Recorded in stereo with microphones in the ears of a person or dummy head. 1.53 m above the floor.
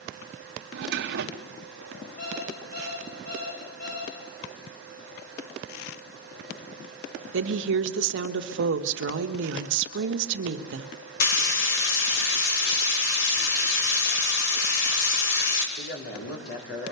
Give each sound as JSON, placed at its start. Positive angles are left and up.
{"t": 0.7, "sound": "a drawer", "side_deg": -60, "distance_m": 1.1}
{"t": 2.2, "sound": "an alarm clock", "side_deg": 55, "distance_m": 4.5}
{"t": 7.3, "sound": "a woman speaking", "side_deg": -65, "distance_m": 1.4}
{"t": 11.2, "sound": "frying", "side_deg": 65, "distance_m": 3.0}
{"t": 15.8, "sound": "a woman speaking", "side_deg": 90, "distance_m": 4.5}